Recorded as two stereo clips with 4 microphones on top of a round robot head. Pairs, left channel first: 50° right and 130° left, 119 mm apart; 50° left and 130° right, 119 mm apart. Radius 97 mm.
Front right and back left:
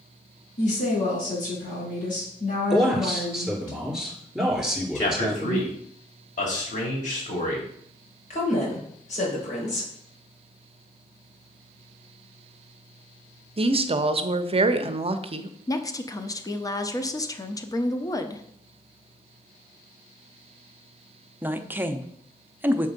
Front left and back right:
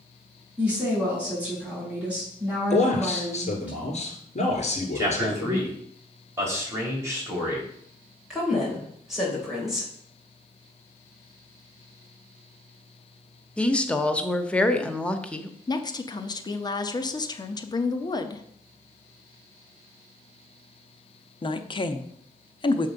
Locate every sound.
0.6 s a woman speaking: 50° right, 5 m
2.7 s a man speaking: 40° left, 2.5 m
5.0 s a man speaking: 65° right, 3 m
8.3 s a woman speaking: 45° right, 3.5 m
13.6 s a woman speaking: 125° left, 0.8 m
15.7 s a woman speaking: 5° left, 0.8 m
21.4 s a woman speaking: 65° left, 0.8 m